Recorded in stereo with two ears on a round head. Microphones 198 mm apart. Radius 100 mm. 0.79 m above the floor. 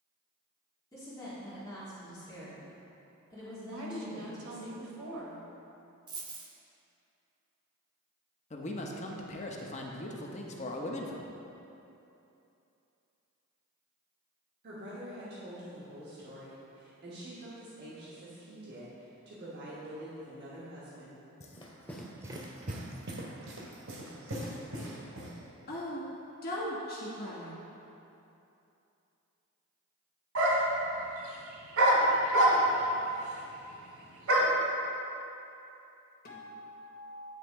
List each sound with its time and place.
0.9 s a woman speaking: 20° left (ahead or behind), 1.9 m
3.7 s a woman speaking: 70° right (ahead or behind), 1.4 m
6.1 s a dropped coin: 20° right (ahead or behind), 0.9 m
8.5 s a man speaking: 30° left (ahead or behind), 0.6 m
14.6 s a woman speaking: 50° right (ahead or behind), 1.3 m
21.4 s running footsteps: 35° left (ahead or behind), 1.0 m; by 25.4 s 75° right (ahead or behind), 3 m
25.7 s a woman speaking: 45° left (ahead or behind), 1.4 m
30.4 s a dog barking: 65° right (ahead or behind), 1.2 m
36.2 s a guitar: 45° left (ahead or behind), 0.9 m